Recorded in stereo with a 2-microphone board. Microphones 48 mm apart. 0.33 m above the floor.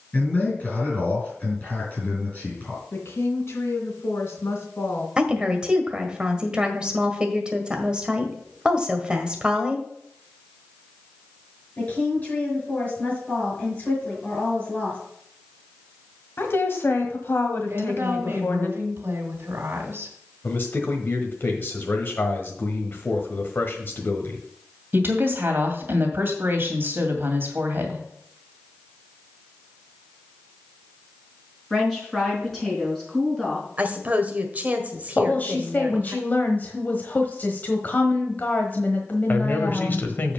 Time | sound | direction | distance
0.1 | a man speaking | 35° left (ahead or behind) | 6 m
2.9 | a woman speaking | 65° left (ahead or behind) | 2.5 m
5.2 | a woman speaking | 20° right (ahead or behind) | 1.7 m
11.8 | a woman speaking | 30° left (ahead or behind) | 5.5 m
16.4 | a woman speaking | 55° left (ahead or behind) | 1.7 m
17.7 | a woman speaking | 55° right (ahead or behind) | 2.5 m
20.4 | a man speaking | 45° left (ahead or behind) | 1.4 m
24.9 | a woman speaking | 45° right (ahead or behind) | 2 m
31.7 | a woman speaking | 5° left (ahead or behind) | 5 m
33.8 | a woman speaking | 35° right (ahead or behind) | 1.4 m
35.2 | a woman speaking | 35° left (ahead or behind) | 1.4 m
39.3 | a man speaking | 45° left (ahead or behind) | 1.3 m